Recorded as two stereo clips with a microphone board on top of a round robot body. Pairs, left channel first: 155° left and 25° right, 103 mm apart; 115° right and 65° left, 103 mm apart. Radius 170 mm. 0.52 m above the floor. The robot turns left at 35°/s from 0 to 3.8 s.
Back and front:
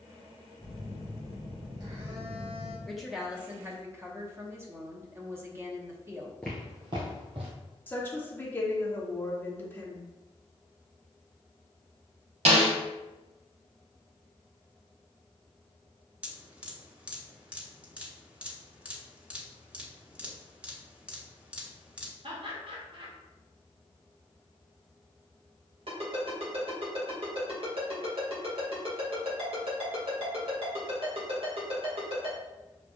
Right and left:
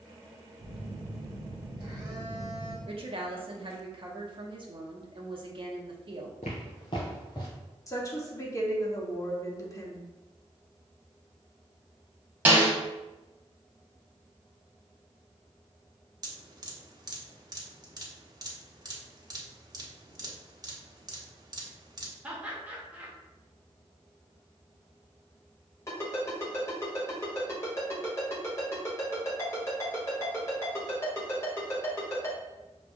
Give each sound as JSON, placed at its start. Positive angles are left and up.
{"t": 0.6, "sound": "a phone buzzing", "azimuth_deg": 65, "distance_m": 2.0}
{"t": 2.9, "sound": "a woman speaking", "azimuth_deg": 70, "distance_m": 1.1}
{"t": 6.4, "sound": "footsteps", "azimuth_deg": -125, "distance_m": 0.5}
{"t": 7.9, "sound": "a woman speaking", "azimuth_deg": -145, "distance_m": 1.5}
{"t": 12.4, "sound": "a snare drum", "azimuth_deg": -10, "distance_m": 0.6}
{"t": 16.2, "sound": "dripping", "azimuth_deg": 50, "distance_m": 1.4}
{"t": 22.2, "sound": "laughter", "azimuth_deg": -5, "distance_m": 1.6}
{"t": 25.9, "sound": "a ringtone", "azimuth_deg": -50, "distance_m": 1.9}